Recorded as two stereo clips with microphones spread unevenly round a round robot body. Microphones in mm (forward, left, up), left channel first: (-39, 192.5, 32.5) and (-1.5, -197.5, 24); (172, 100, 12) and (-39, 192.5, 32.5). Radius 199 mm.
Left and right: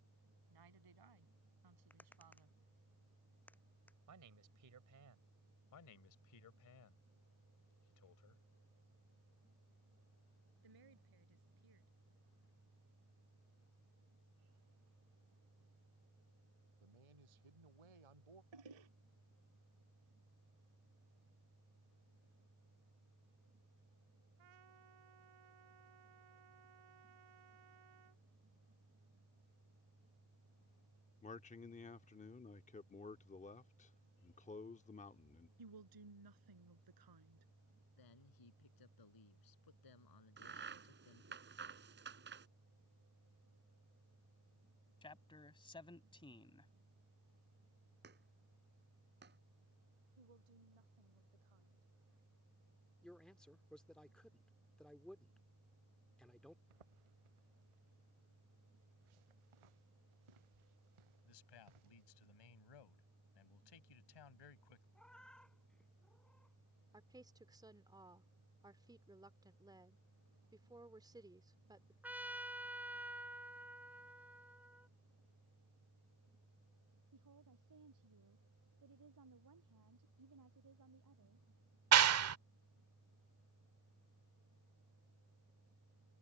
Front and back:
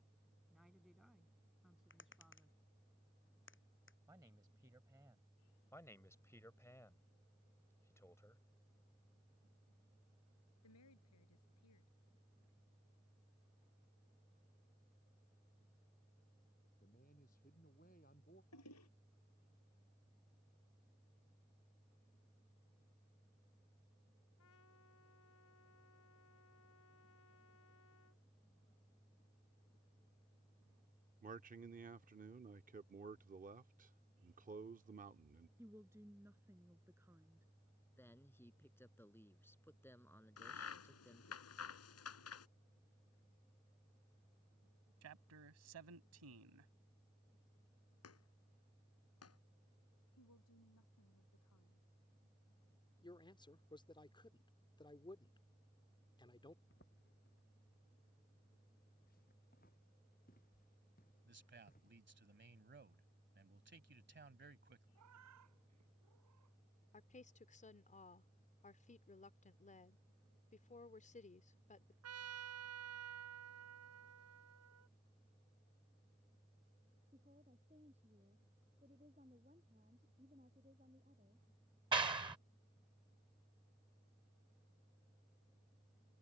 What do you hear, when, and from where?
0.5 s a woman speaking: 115° right
1.9 s tapping: 10° left
4.1 s a man speaking: 125° right
5.7 s a man speaking: 55° left
10.6 s a woman speaking: 45° right
16.8 s a man speaking: 95° right
18.5 s a toilet flushing: 60° right
24.4 s a trumpet: 75° right
31.2 s a man speaking: 150° left
35.6 s a woman speaking: 120° right
38.0 s a man speaking: 55° left
40.4 s a crack: 20° right
45.0 s a man speaking: 175° left
48.0 s hammering: 20° right
50.2 s a woman speaking: 70° right
53.0 s a man speaking: 5° left
56.7 s footsteps: 90° right; by 62.2 s 95° right
61.2 s a man speaking: 115° left
65.0 s a cat meowing: 175° right
66.9 s a woman speaking: 10° right
72.0 s a trumpet: 170° right
77.1 s a woman speaking: 130° right
81.9 s a clap: 130° right